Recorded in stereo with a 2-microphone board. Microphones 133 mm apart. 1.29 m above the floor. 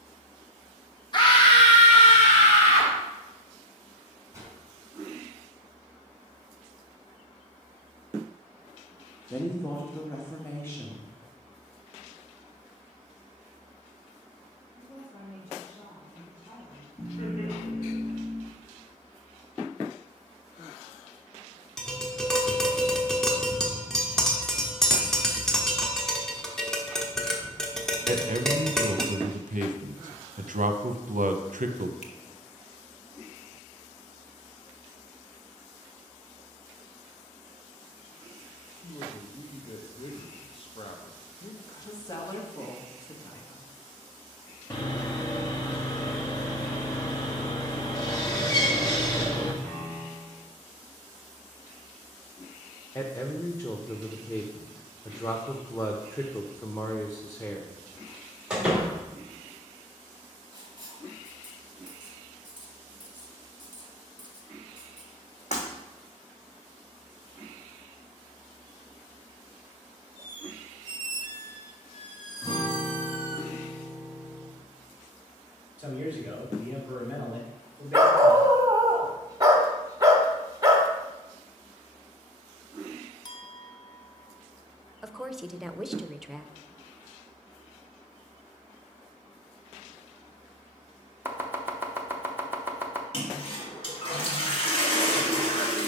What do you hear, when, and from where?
1.1 s a scream: 35° left (ahead or behind), 0.7 m; by 2.9 s 70° left (ahead or behind), 1.3 m
4.3 s a whoosh: 25° right (ahead or behind), 3.5 m
9.3 s a woman speaking: 20° left (ahead or behind), 0.9 m
14.8 s a woman speaking: 25° left (ahead or behind), 2 m
17.0 s laughter: 50° left (ahead or behind), 2.5 m
21.8 s tapping: 5° left (ahead or behind), 1.0 m
28.1 s a man speaking: 75° right (ahead or behind), 0.6 m
32.0 s a finger snap: 55° left (ahead or behind), 0.9 m
38.8 s a man speaking: 45° left (ahead or behind), 0.8 m
41.7 s a woman speaking: 30° left (ahead or behind), 1.4 m
44.7 s sawing: 30° left (ahead or behind), 1.1 m
49.6 s a piano: 10° left (ahead or behind), 2.0 m
53.0 s a man speaking: 20° left (ahead or behind), 0.6 m
58.5 s a door slam: 5° right (ahead or behind), 2 m
60.5 s writing: 35° right (ahead or behind), 1.3 m
65.5 s breaking glass: 60° left (ahead or behind), 2.5 m
70.2 s a squeak: 40° right (ahead or behind), 1.2 m
72.4 s a guitar: 30° left (ahead or behind), 1.6 m
75.8 s a man speaking: 10° right (ahead or behind), 2.5 m
77.9 s a dog barking: 25° right (ahead or behind), 1.0 m
83.2 s a clink: 30° left (ahead or behind), 0.7 m
85.0 s a woman speaking: centre (ahead or behind), 0.5 m
91.2 s chopping: 15° right (ahead or behind), 0.8 m
93.1 s a toilet flushing: 40° left (ahead or behind), 1.4 m